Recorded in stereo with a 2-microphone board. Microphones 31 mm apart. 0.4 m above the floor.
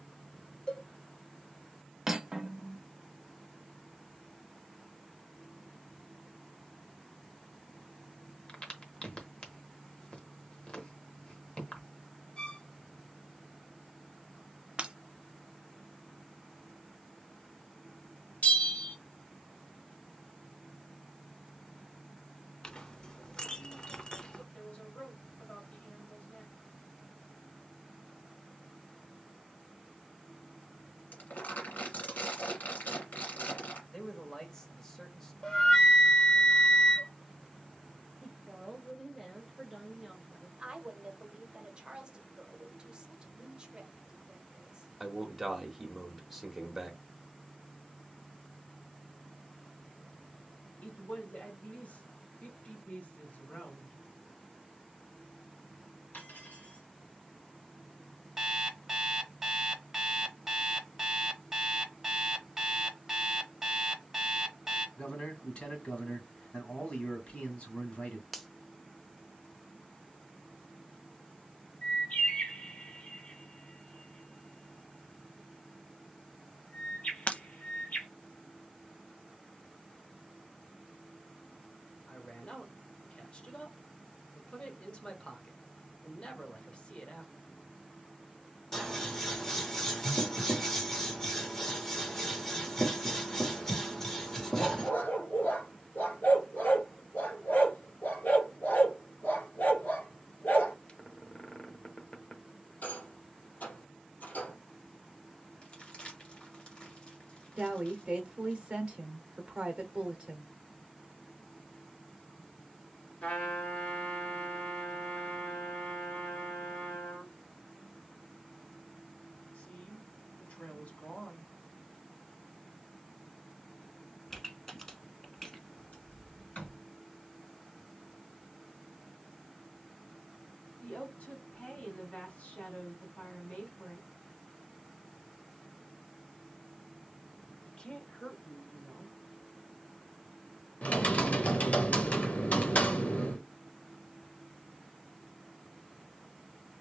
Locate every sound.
0.7 s a cowbell: 35° left (ahead or behind), 0.8 m
2.1 s cutlery clinking: 15° right (ahead or behind), 0.6 m
8.5 s a crack: 35° left (ahead or behind), 1.0 m
12.4 s a violin: 30° left (ahead or behind), 0.6 m
14.8 s breaking glass: 35° right (ahead or behind), 0.7 m
18.4 s a bell: 50° left (ahead or behind), 0.7 m
22.6 s a clink: 30° left (ahead or behind), 0.5 m
24.5 s a woman speaking: 50° left (ahead or behind), 1.8 m
31.1 s crumpling: 80° left, 2 m
33.9 s a man speaking: 20° left (ahead or behind), 1.2 m
35.4 s a flute: 25° left (ahead or behind), 0.5 m
38.2 s a woman speaking: 10° left (ahead or behind), 1.2 m
40.6 s a woman speaking: 30° right (ahead or behind), 1.1 m
45.0 s a man speaking: centre (ahead or behind), 1.2 m
50.8 s a woman speaking: 55° left (ahead or behind), 2 m
56.1 s cutlery clinking: 75° left (ahead or behind), 1.7 m
58.4 s an alarm clock: 15° right (ahead or behind), 0.8 m
65.0 s a man speaking: 40° left (ahead or behind), 2 m
68.3 s a finger snap: 5° left (ahead or behind), 0.6 m
71.8 s a bird: 50° left (ahead or behind), 2.5 m
77.3 s breaking glass: 45° left (ahead or behind), 0.6 m
82.1 s a man speaking: 35° left (ahead or behind), 1.0 m
88.7 s scissors: 15° left (ahead or behind), 1.3 m
94.6 s a dog barking: 80° left, 1.6 m
100.9 s a squeak: 35° left (ahead or behind), 0.8 m
102.8 s a rattle: 65° left (ahead or behind), 2 m
105.6 s crumpling: 35° left (ahead or behind), 1.7 m
107.6 s a woman speaking: 30° right (ahead or behind), 0.9 m
113.2 s a trumpet: 65° left (ahead or behind), 2 m
119.5 s a woman speaking: 50° left (ahead or behind), 2.0 m
124.3 s a pop: 10° left (ahead or behind), 1.0 m
125.7 s a sliding door: 50° left (ahead or behind), 2.5 m
130.8 s a woman speaking: 50° left (ahead or behind), 2.5 m
137.7 s a woman speaking: 35° left (ahead or behind), 0.9 m
140.8 s typing on a keyboard: 50° left (ahead or behind), 0.7 m